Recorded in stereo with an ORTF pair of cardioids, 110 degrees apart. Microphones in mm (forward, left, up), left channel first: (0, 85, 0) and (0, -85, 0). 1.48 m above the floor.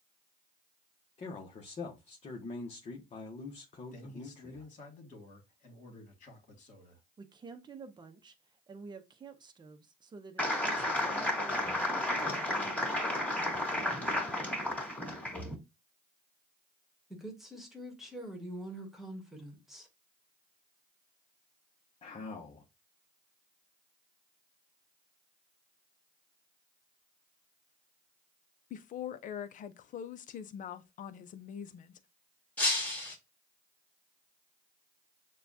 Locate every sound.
1.2 s a man speaking: 40° left, 1.0 m
3.9 s a man speaking: 45° left, 2.0 m
7.2 s a woman speaking: 25° right, 0.7 m
10.4 s a clap: 10° left, 2.5 m
17.1 s a woman speaking: straight ahead, 1.5 m
22.0 s a man speaking: 40° left, 0.8 m
28.7 s a woman speaking: 55° left, 0.6 m
32.6 s breaking glass: 10° left, 1.8 m